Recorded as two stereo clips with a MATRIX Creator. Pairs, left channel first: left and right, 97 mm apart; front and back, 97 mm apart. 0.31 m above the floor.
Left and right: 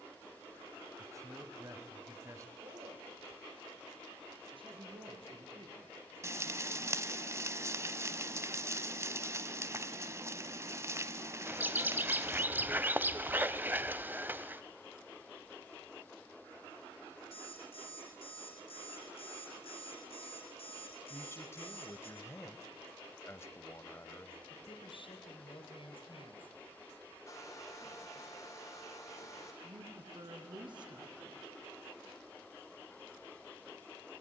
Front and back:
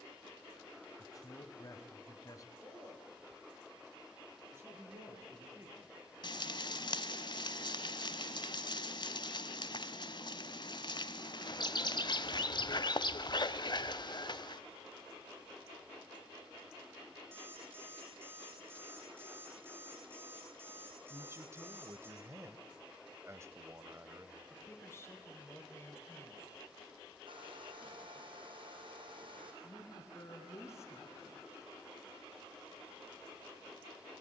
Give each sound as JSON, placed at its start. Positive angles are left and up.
{"t": 1.0, "sound": "a man speaking", "azimuth_deg": -40, "distance_m": 1.6}
{"t": 2.6, "sound": "a man speaking", "azimuth_deg": -110, "distance_m": 7.0}
{"t": 4.5, "sound": "a woman speaking", "azimuth_deg": -115, "distance_m": 6.0}
{"t": 6.2, "sound": "frying", "azimuth_deg": -30, "distance_m": 0.9}
{"t": 11.5, "sound": "a bird", "azimuth_deg": -25, "distance_m": 0.8}
{"t": 17.3, "sound": "an alarm clock", "azimuth_deg": 115, "distance_m": 7.0}
{"t": 21.1, "sound": "a man speaking", "azimuth_deg": 135, "distance_m": 1.1}
{"t": 24.5, "sound": "a woman speaking", "azimuth_deg": 65, "distance_m": 3.5}
{"t": 27.3, "sound": "a hair dryer", "azimuth_deg": 145, "distance_m": 5.0}
{"t": 29.6, "sound": "a woman speaking", "azimuth_deg": -55, "distance_m": 4.5}